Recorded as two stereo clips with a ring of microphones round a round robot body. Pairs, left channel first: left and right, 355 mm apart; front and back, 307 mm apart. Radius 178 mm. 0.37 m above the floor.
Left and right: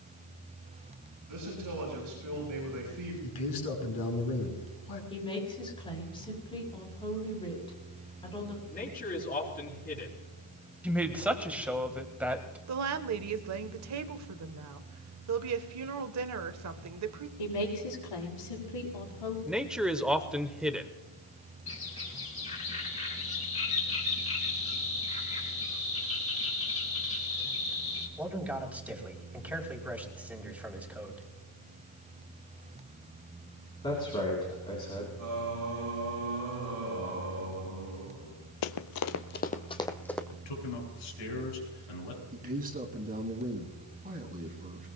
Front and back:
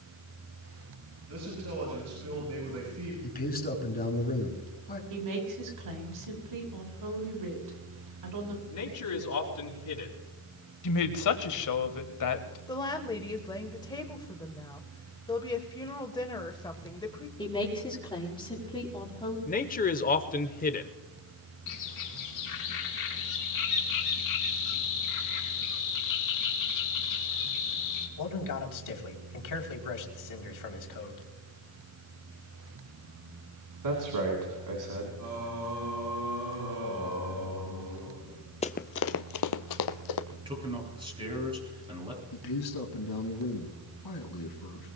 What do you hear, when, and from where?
1.3 s a man speaking: 130° right, 7.5 m
3.2 s a man speaking: 60° left, 6 m
5.1 s a woman speaking: 165° left, 5.5 m
8.7 s a man speaking: 25° left, 5 m
10.8 s a woman speaking: 5° right, 1.6 m
12.7 s a woman speaking: 75° right, 1.2 m
17.4 s a woman speaking: 75° left, 6.5 m
19.5 s a man speaking: 5° right, 0.9 m
21.7 s a bird: 20° left, 3 m
28.2 s a man speaking: 5° right, 2.5 m
33.8 s a man speaking: 165° left, 3.5 m
35.2 s singing: 135° right, 7.5 m
38.6 s running footsteps: 70° left, 0.7 m; by 40.2 s straight ahead, 1.2 m
40.3 s a man speaking: 105° left, 9 m
42.3 s a man speaking: 25° right, 2 m